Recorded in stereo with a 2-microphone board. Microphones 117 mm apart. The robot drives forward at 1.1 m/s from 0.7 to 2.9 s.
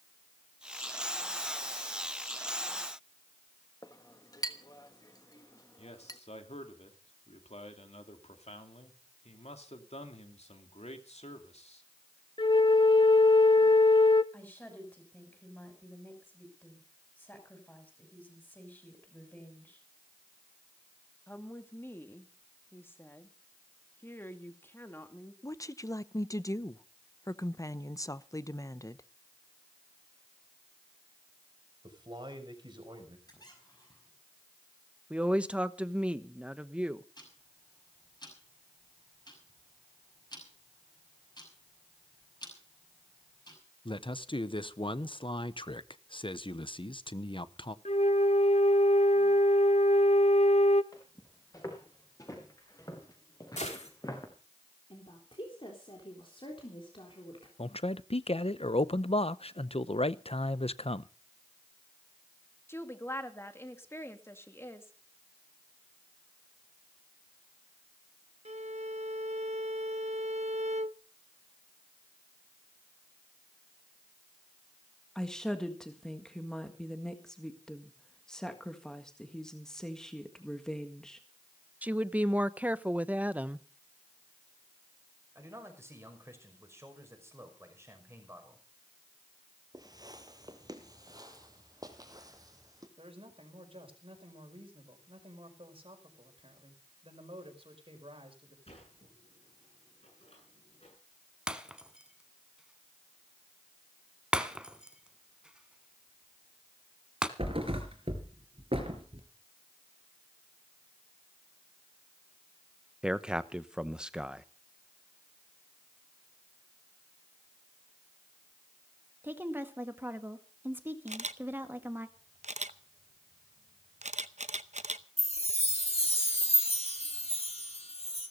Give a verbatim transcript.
Yes, I heard of it, replied another profoundly. He must have done him some great service. I shuddered to think who might be the next victim, sacrificed to his insatiate revenge. Come with me, he said. Here you cannot meet. What should you like me to do? Her companion softly demanded. The fly in Nikki's ointment. We always talked of me, not of you. Let us do this one sly trick, says Ulysses to Neoptolemus. And Baptista said he was certain his daughter would come. Don't try to peek at it or open the box until the right time has come. She'll be glad of that, inexperienced as she is. I shuddered to think who might be the next victim, sacrificed to his insatiate revenge. She would be more careful with Adam. I do not like to see young Christians with shoulders that slope like a champagne bottle. There is nothing more just, nothing more reasonable, nothing more philosophical, apparently, than the motives which gave rise to the... Air captive from the sky. Take in breath like a prodigal. In speaking, give it out like a mic.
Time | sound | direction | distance
3.8 | a clink | 35° left (ahead or behind) | 1.2 m
5.8 | a man speaking | 65° left (ahead or behind) | 2.5 m
12.4 | a flute | 40° left (ahead or behind) | 0.7 m
14.3 | a woman speaking | 15° left (ahead or behind) | 6.5 m
21.3 | a woman speaking | 20° left (ahead or behind) | 1.9 m
25.4 | a woman speaking | 30° left (ahead or behind) | 0.8 m
31.8 | a man speaking | 40° right (ahead or behind) | 5 m
33.3 | a squeak | 35° left (ahead or behind) | 5 m
35.1 | a woman speaking | 10° right (ahead or behind) | 1.0 m
37.2 | ticking | 35° left (ahead or behind) | 6 m
43.9 | a man speaking | 45° left (ahead or behind) | 0.9 m
47.9 | a flute | 65° left (ahead or behind) | 1.1 m
50.9 | footsteps | 30° left (ahead or behind) | 6.5 m
53.6 | a gunshot | 75° left (ahead or behind) | 4 m
54.9 | a woman speaking | 45° left (ahead or behind) | 3.5 m
57.6 | a man speaking | 55° left (ahead or behind) | 0.7 m
62.7 | a woman speaking | 20° left (ahead or behind) | 2 m
68.5 | a violin | 70° right (ahead or behind) | 0.6 m
75.2 | a woman speaking | 5° left (ahead or behind) | 1.7 m
81.8 | a woman speaking | 15° right (ahead or behind) | 0.7 m
85.3 | a man speaking | 20° right (ahead or behind) | 6 m
89.7 | footsteps | 35° right (ahead or behind) | 1.6 m
93.0 | a man speaking | 50° right (ahead or behind) | 5 m
98.7 | a sliding door | 60° left (ahead or behind) | 9.5 m
101.5 | breaking glass | 5° right (ahead or behind) | 1.2 m
107.4 | a thud | 55° right (ahead or behind) | 3 m
113.0 | a man speaking | 5° right (ahead or behind) | 0.9 m
119.2 | a woman speaking | 20° right (ahead or behind) | 2 m
121.1 | a camera shutter | 80° right | 0.8 m
125.2 | a chime | 60° left (ahead or behind) | 2 m